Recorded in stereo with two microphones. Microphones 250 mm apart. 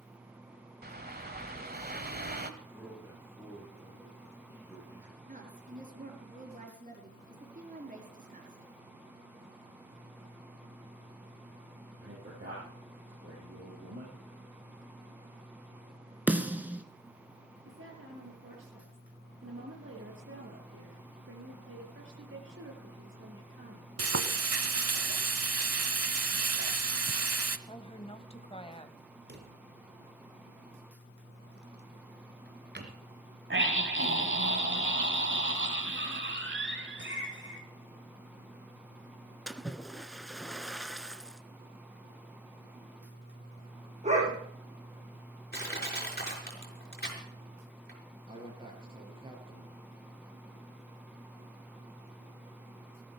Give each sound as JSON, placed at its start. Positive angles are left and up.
{"t": 0.8, "sound": "a bird", "side_deg": -40, "distance_m": 1.4}
{"t": 2.6, "sound": "a man speaking", "side_deg": -10, "distance_m": 10.0}
{"t": 5.3, "sound": "a woman speaking", "side_deg": -35, "distance_m": 4.0}
{"t": 12.0, "sound": "a man speaking", "side_deg": -40, "distance_m": 7.0}
{"t": 16.3, "sound": "a snare drum", "side_deg": -5, "distance_m": 1.0}
{"t": 17.6, "sound": "a woman speaking", "side_deg": -55, "distance_m": 5.0}
{"t": 24.0, "sound": "frying", "side_deg": -70, "distance_m": 0.7}
{"t": 27.7, "sound": "a woman speaking", "side_deg": 25, "distance_m": 1.3}
{"t": 29.3, "sound": "a drawer", "side_deg": -40, "distance_m": 2.5}
{"t": 33.5, "sound": "a scream", "side_deg": -50, "distance_m": 2.0}
{"t": 39.5, "sound": "a splash", "side_deg": 0, "distance_m": 1.0}
{"t": 44.0, "sound": "a dog barking", "side_deg": -30, "distance_m": 7.0}
{"t": 45.5, "sound": "crushing", "side_deg": 40, "distance_m": 5.0}
{"t": 48.3, "sound": "a man speaking", "side_deg": -20, "distance_m": 6.0}